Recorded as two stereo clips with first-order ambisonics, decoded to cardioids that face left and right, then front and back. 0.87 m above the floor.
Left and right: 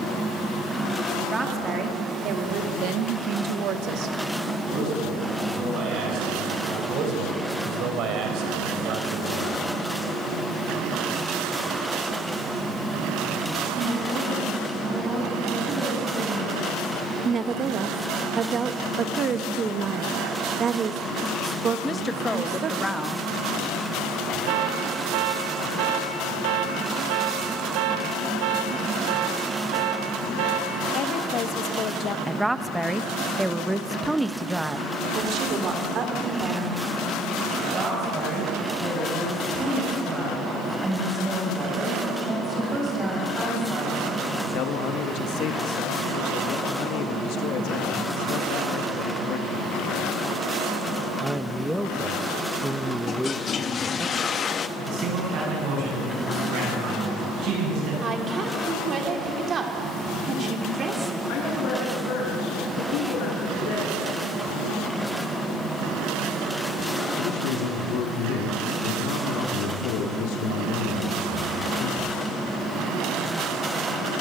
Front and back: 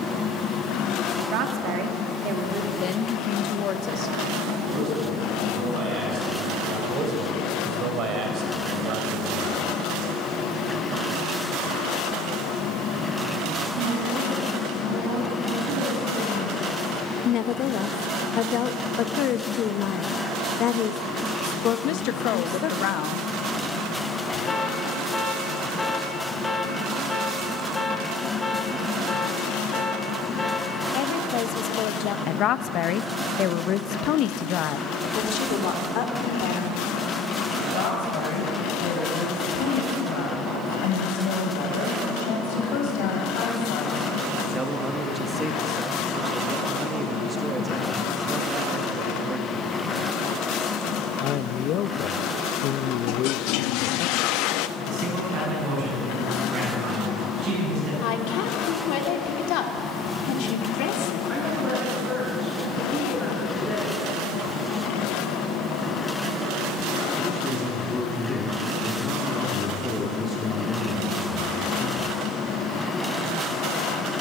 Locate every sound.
1.2 s a woman speaking: straight behind, 2.0 m; by 2.7 s 120° right, 3 m
2.8 s a woman speaking: 50° right, 1.4 m
4.7 s a man speaking: 135° right, 8 m
6.9 s a man speaking: 130° right, 3.5 m
13.8 s a woman speaking: 150° right, 6.5 m
17.2 s a woman speaking: 35° right, 1.0 m
21.8 s a woman speaking: 10° left, 0.8 m
24.5 s an alarm: 80° right, 2 m
30.9 s a woman speaking: 40° left, 0.7 m
32.3 s a woman speaking: 5° right, 0.6 m
35.1 s a woman speaking: 35° right, 2 m
37.6 s a woman speaking: 15° right, 6 m
44.4 s a man speaking: 110° left, 1.5 m
51.2 s a man speaking: straight ahead, 0.6 m
53.1 s a toilet flushing: 25° left, 0.6 m
54.8 s a man speaking: 130° right, 8.5 m
58.0 s a woman speaking: 25° right, 2.5 m
61.3 s a woman speaking: 90° left, 9 m
67.2 s a man speaking: 80° left, 2 m